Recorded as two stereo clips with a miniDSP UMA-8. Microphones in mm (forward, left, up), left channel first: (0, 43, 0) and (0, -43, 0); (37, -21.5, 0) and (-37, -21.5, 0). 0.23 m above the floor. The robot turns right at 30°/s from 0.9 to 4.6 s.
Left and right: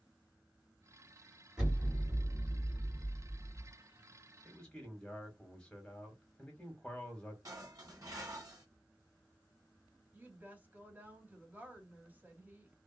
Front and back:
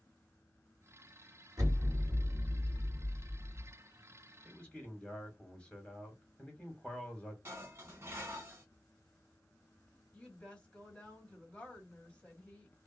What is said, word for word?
It was getting dark when we set out, and the king quarrels out. "You'd best go down to the gardener's," said he.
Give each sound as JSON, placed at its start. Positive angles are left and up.
{"t": 1.6, "sound": "an explosion", "azimuth_deg": -170, "distance_m": 2.0}
{"t": 4.5, "sound": "a man speaking", "azimuth_deg": 35, "distance_m": 1.2}
{"t": 7.5, "sound": "dishes clattering", "azimuth_deg": -130, "distance_m": 1.3}
{"t": 10.1, "sound": "a woman speaking", "azimuth_deg": -50, "distance_m": 1.2}